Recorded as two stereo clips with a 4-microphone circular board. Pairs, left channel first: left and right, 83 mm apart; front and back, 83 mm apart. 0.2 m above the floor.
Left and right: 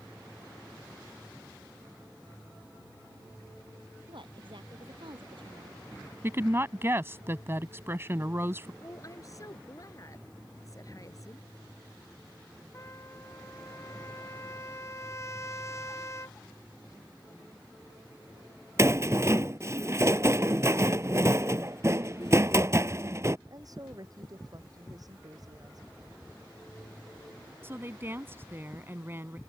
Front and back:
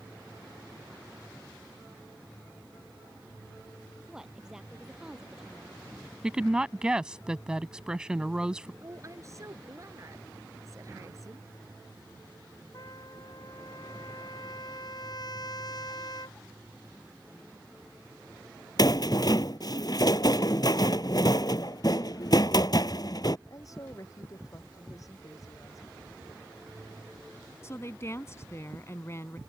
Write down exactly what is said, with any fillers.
What exactly was the cause of the tumor? He could not guess that that expression arose from... Oh, I'm so glad, said Gracie. And so Ricky deflected his enthusiasm. So they danced there and ran...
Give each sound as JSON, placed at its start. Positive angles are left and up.
{"t": 4.1, "sound": "a woman speaking", "azimuth_deg": -95}
{"t": 6.2, "sound": "a woman speaking", "azimuth_deg": -110}
{"t": 8.8, "sound": "a woman speaking", "azimuth_deg": 135}
{"t": 12.7, "sound": "a trumpet", "azimuth_deg": 35}
{"t": 18.8, "sound": "a rattle", "azimuth_deg": -35}
{"t": 23.5, "sound": "a woman speaking", "azimuth_deg": -45}
{"t": 27.6, "sound": "a woman speaking", "azimuth_deg": -40}